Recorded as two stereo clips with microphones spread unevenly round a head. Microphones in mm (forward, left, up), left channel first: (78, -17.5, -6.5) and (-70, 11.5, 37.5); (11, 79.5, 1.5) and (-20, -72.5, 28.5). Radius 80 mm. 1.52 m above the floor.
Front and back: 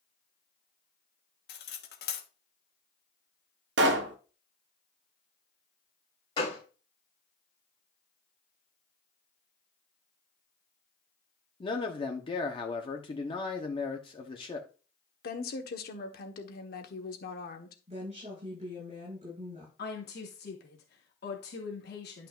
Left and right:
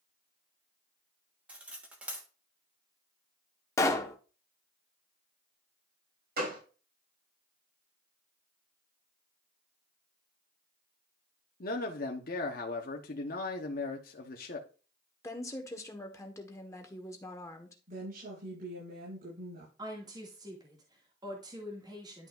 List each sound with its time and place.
1.5 s cutlery clinking: 30° right, 1.1 m
3.8 s a pop: 150° left, 1.1 m
6.4 s a gunshot: 70° right, 3.5 m
11.6 s a man speaking: 45° left, 1.1 m
15.2 s a woman speaking: 5° left, 1.4 m
17.9 s a woman speaking: 140° right, 6 m
19.8 s a woman speaking: 35° right, 2 m